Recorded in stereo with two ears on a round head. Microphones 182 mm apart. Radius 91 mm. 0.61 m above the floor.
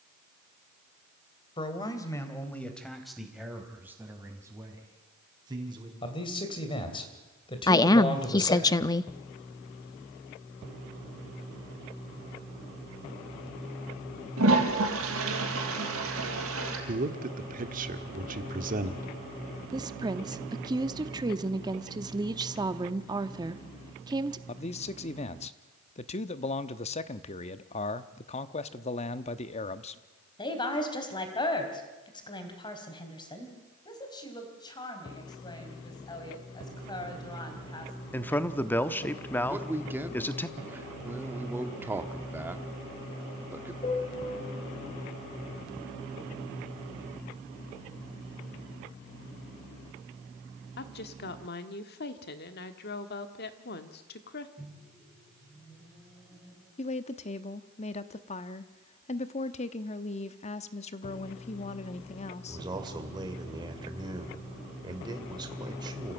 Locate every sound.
1.6 s a man speaking: 25° left (ahead or behind), 2.5 m; by 5.9 s 25° right (ahead or behind), 5 m
6.0 s a man speaking: 25° left (ahead or behind), 3 m
7.7 s a woman speaking: 20° left (ahead or behind), 0.6 m
14.4 s a toilet flushing: 80° right, 4.5 m
16.9 s a man speaking: 45° right (ahead or behind), 1.5 m
19.7 s a woman speaking: 20° right (ahead or behind), 0.9 m
24.5 s a man speaking: 35° left (ahead or behind), 0.8 m
30.4 s a woman speaking: 25° left (ahead or behind), 3.5 m
33.9 s a woman speaking: 20° left (ahead or behind), 4.5 m
38.1 s a man speaking: 10° left (ahead or behind), 1.0 m
39.5 s a man speaking: 10° right (ahead or behind), 1.3 m
43.8 s a piano: 30° left (ahead or behind), 2.5 m
50.8 s a woman speaking: 55° left (ahead or behind), 1.6 m
54.6 s a microwave: 5° left (ahead or behind), 7.5 m
56.8 s a woman speaking: 35° left (ahead or behind), 0.9 m
62.5 s a man speaking: 20° right (ahead or behind), 2.5 m